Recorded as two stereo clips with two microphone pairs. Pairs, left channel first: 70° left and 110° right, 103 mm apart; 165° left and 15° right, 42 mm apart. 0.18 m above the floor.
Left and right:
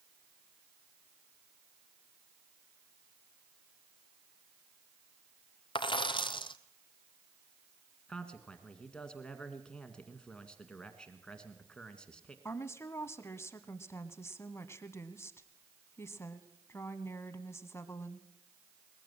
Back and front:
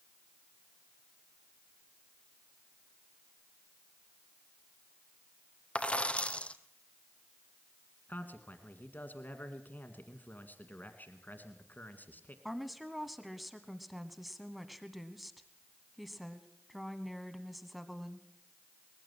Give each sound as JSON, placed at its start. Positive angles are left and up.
{"t": 5.8, "sound": "a dropped coin", "azimuth_deg": 105, "distance_m": 0.8}
{"t": 8.1, "sound": "a man speaking", "azimuth_deg": 150, "distance_m": 1.9}
{"t": 12.4, "sound": "a woman speaking", "azimuth_deg": 75, "distance_m": 1.2}